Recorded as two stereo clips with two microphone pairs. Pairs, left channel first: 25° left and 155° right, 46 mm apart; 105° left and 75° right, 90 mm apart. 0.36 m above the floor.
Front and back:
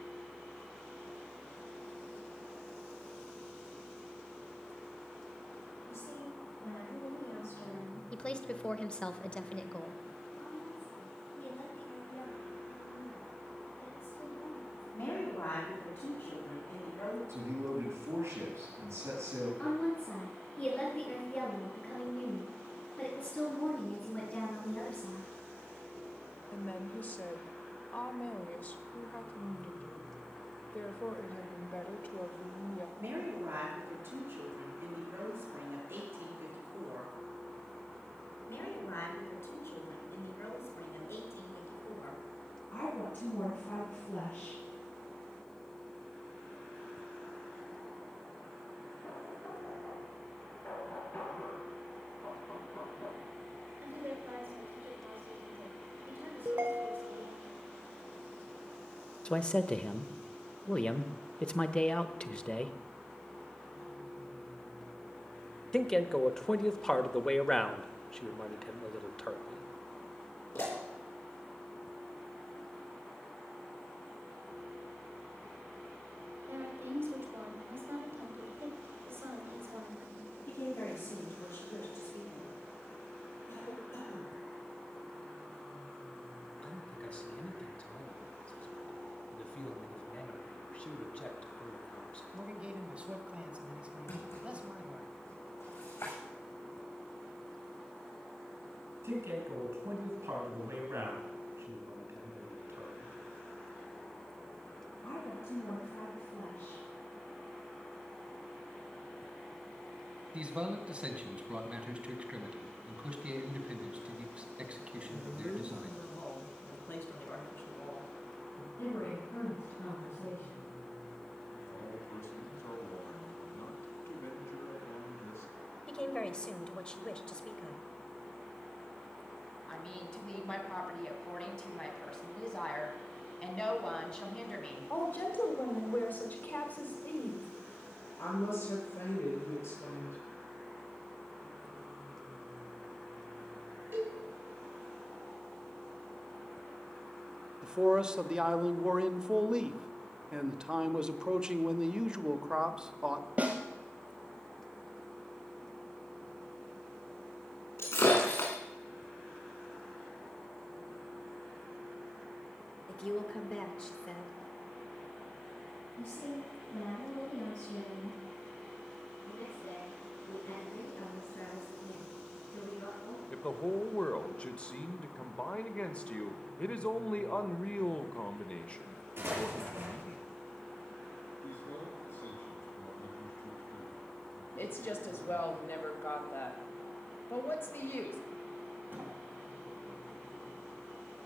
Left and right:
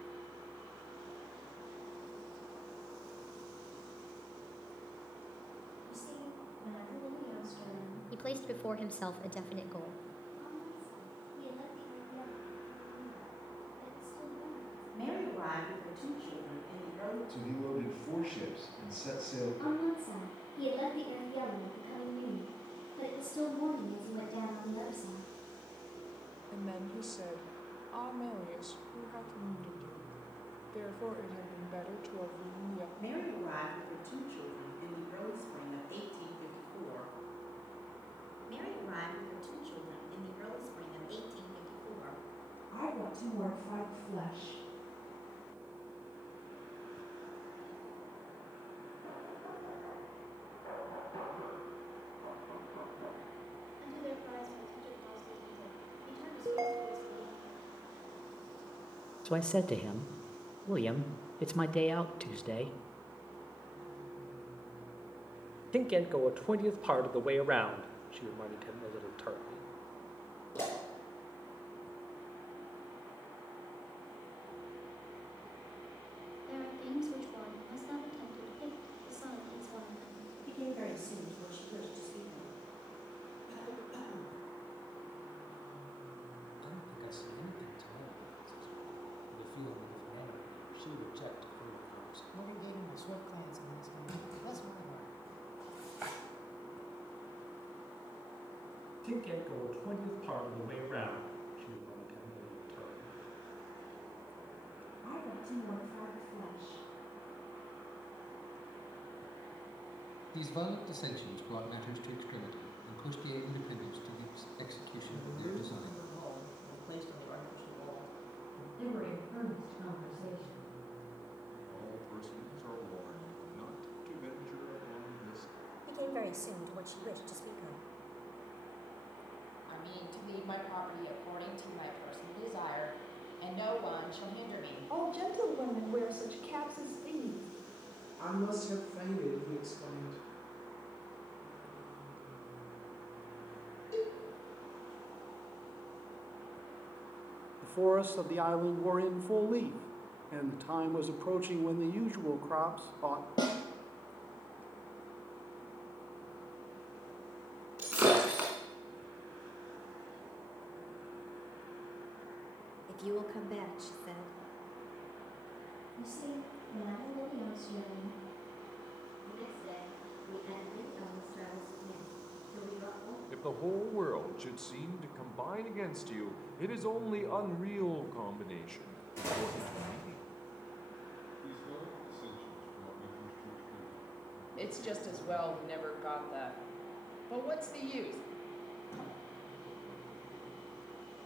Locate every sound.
5.9 s a woman speaking: 15° left, 8.5 m; by 8.0 s 30° left, 8 m
8.1 s a woman speaking: 55° left, 0.9 m
10.4 s a woman speaking: 25° left, 5 m
14.9 s a woman speaking: 20° left, 3 m
17.3 s a man speaking: 170° right, 6.5 m
19.6 s a woman speaking: 75° left, 4 m
26.5 s a woman speaking: 25° left, 1.4 m
33.0 s a woman speaking: 170° left, 6 m
38.5 s a woman speaking: 15° left, 4.5 m
42.7 s a woman speaking: 65° left, 5 m
49.0 s knocking: 55° left, 4.5 m
53.8 s a woman speaking: 155° right, 1.9 m
56.5 s a ringtone: 130° right, 1.1 m
59.2 s a man speaking: 45° left, 0.8 m
65.7 s a man speaking: 20° right, 0.9 m
70.5 s a pop: 45° left, 8 m
76.5 s a woman speaking: 155° right, 1.8 m
80.5 s a woman speaking: 30° left, 8.5 m
83.5 s a cough: 20° left, 9 m
86.6 s a man speaking: 80° left, 2.5 m
92.3 s a man speaking: 145° left, 1.9 m
94.1 s a drawer: 15° left, 9 m
99.0 s a man speaking: 165° right, 4.5 m
105.0 s a woman speaking: 40° left, 5.5 m
110.3 s a man speaking: 140° left, 2 m
115.1 s a man speaking: 60° left, 3.5 m
118.8 s a woman speaking: 5° left, 4.5 m
121.7 s a man speaking: 20° left, 2.5 m
125.9 s a woman speaking: 35° right, 1.4 m
129.7 s a woman speaking: 90° left, 3 m
134.9 s a woman speaking: 5° right, 1.9 m
138.2 s a woman speaking: 15° left, 8.5 m
143.9 s a cowbell: 160° left, 4.5 m
147.6 s a man speaking: 105° right, 0.8 m
153.4 s a snare drum: 145° left, 2.5 m
157.8 s breaking glass: straight ahead, 5 m
162.9 s a woman speaking: 15° left, 1.0 m
166.0 s a woman speaking: 55° left, 4 m
169.2 s a woman speaking: 5° left, 6 m
173.3 s a man speaking: 30° left, 0.9 m
179.2 s an explosion: 165° left, 5.5 m
181.4 s a man speaking: 5° left, 9 m
184.6 s a woman speaking: 30° left, 1.9 m
188.9 s a sliding door: 165° left, 3.5 m